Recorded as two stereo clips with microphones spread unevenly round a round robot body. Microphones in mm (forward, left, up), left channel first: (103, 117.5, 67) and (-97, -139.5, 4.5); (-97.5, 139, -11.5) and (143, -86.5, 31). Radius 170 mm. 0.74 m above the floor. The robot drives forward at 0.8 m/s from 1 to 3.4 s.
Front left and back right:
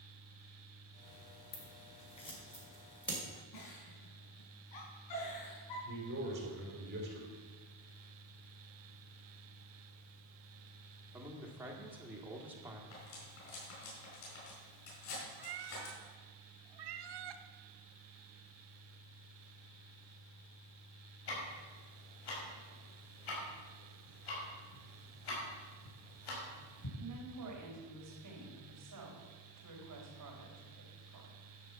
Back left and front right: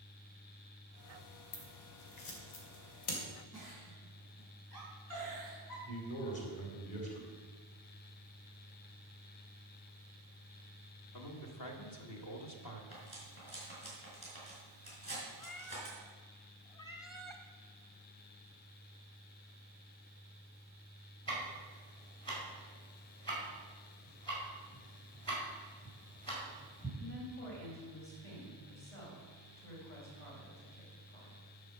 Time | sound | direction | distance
1.5 | scissors | 115° left | 2.0 m
3.5 | a giggle | 55° left | 5.5 m
5.8 | a man speaking | straight behind | 3 m
11.1 | a man speaking | 155° left | 1.6 m
12.9 | cutlery clinking | 65° left | 5.5 m
15.4 | a cat meowing | 140° right | 0.8 m
21.3 | ticking | 65° left | 5 m
27.0 | a woman speaking | 160° right | 4 m